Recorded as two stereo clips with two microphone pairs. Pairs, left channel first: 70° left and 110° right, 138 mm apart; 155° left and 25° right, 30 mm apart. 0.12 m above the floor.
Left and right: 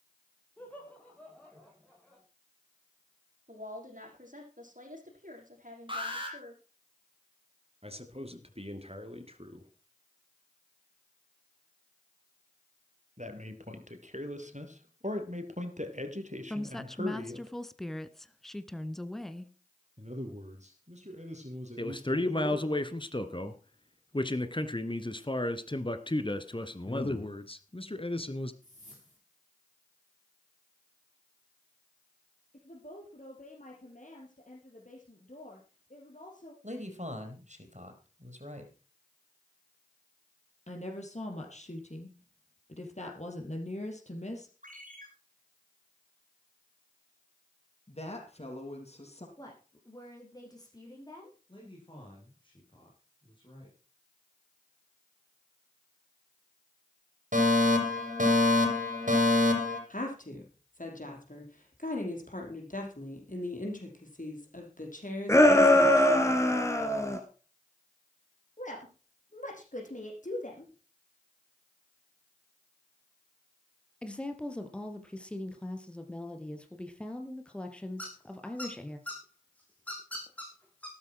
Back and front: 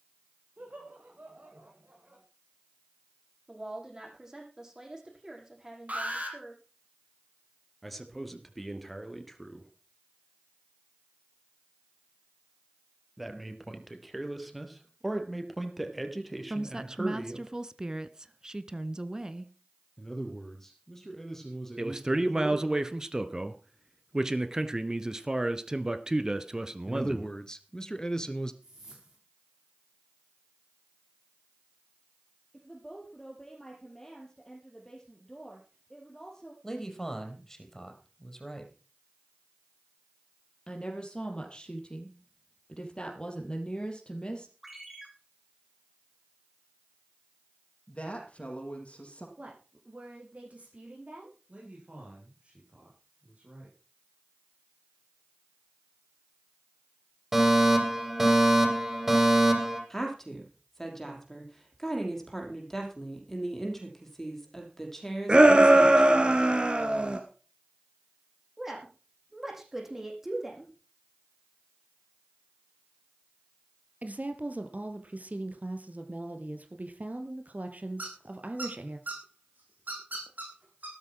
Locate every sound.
0.6 s laughter: 5° right, 8 m; by 2.2 s 10° right, 9 m
3.5 s a woman speaking: 95° right, 7 m
5.9 s an alarm: 60° right, 5.5 m
7.8 s a man speaking: 120° right, 2.5 m
13.2 s a man speaking: 115° right, 3 m
16.5 s a woman speaking: 5° right, 1.1 m
20.0 s a man speaking: 130° right, 3 m
21.8 s a man speaking: 35° left, 1.7 m
26.9 s a man speaking: 95° left, 1.5 m
28.6 s a whoosh: 45° left, 7.5 m
32.5 s a woman speaking: 80° left, 4 m
36.6 s a man speaking: 135° right, 4.5 m
40.7 s a woman speaking: 95° left, 3.5 m
44.6 s a ringtone: 105° right, 6 m
47.9 s a woman speaking: 110° left, 5 m
49.4 s a woman speaking: 10° left, 9 m
51.5 s a man speaking: 20° left, 8 m
57.3 s a fire alarm: 105° right, 8 m
59.9 s a woman speaking: 75° left, 5.5 m
65.3 s a shout: 15° left, 1.6 m
68.6 s a woman speaking: 50° left, 6.5 m
74.0 s a woman speaking: 10° right, 2.5 m
78.0 s a squeak: 5° right, 5 m